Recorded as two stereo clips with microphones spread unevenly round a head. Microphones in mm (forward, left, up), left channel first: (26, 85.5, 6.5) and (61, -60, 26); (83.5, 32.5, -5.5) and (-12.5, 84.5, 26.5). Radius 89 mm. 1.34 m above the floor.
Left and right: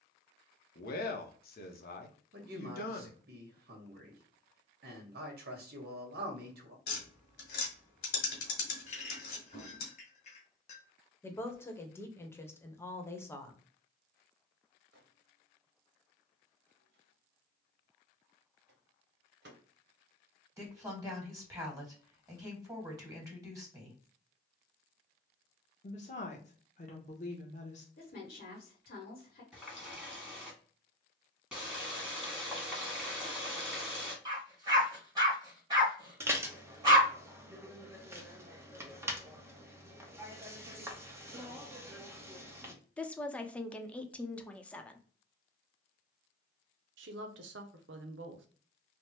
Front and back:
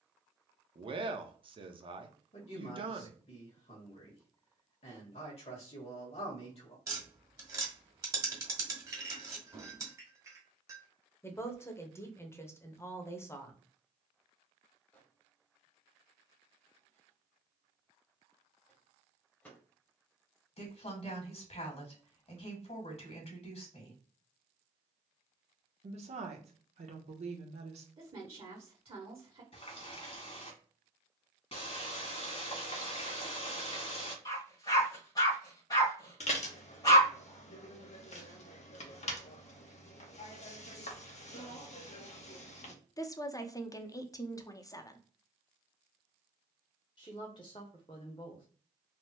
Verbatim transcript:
Well, says I, But what you you done? must be hungry, and I trust you will allow me to. They both took a deep interest in all they saw. Dick flung down his palette and came forward to introduce me. And besides, I don't believe in medicine. This meant shafts, tunnels, This was, I think, in eighteen twenty-seven. She loved to suffer for them both.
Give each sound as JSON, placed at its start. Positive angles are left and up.
{"t": 0.8, "sound": "a man speaking", "azimuth_deg": 105, "distance_m": 0.8}
{"t": 2.3, "sound": "a man speaking", "azimuth_deg": -60, "distance_m": 1.2}
{"t": 6.9, "sound": "tapping", "azimuth_deg": 120, "distance_m": 1.8}
{"t": 8.9, "sound": "a clink", "azimuth_deg": 145, "distance_m": 0.7}
{"t": 11.2, "sound": "a woman speaking", "azimuth_deg": 30, "distance_m": 0.9}
{"t": 14.9, "sound": "a microwave", "azimuth_deg": -110, "distance_m": 0.6}
{"t": 20.6, "sound": "a woman speaking", "azimuth_deg": -5, "distance_m": 1.5}
{"t": 25.8, "sound": "a woman speaking", "azimuth_deg": 160, "distance_m": 0.8}
{"t": 28.0, "sound": "a woman speaking", "azimuth_deg": 110, "distance_m": 1.4}
{"t": 29.5, "sound": "a running tap", "azimuth_deg": 5, "distance_m": 1.4}
{"t": 34.2, "sound": "a dog barking", "azimuth_deg": -90, "distance_m": 1.2}
{"t": 36.2, "sound": "dishes clattering", "azimuth_deg": -5, "distance_m": 0.8}
{"t": 43.0, "sound": "a woman speaking", "azimuth_deg": 25, "distance_m": 0.6}
{"t": 47.0, "sound": "a woman speaking", "azimuth_deg": -95, "distance_m": 0.6}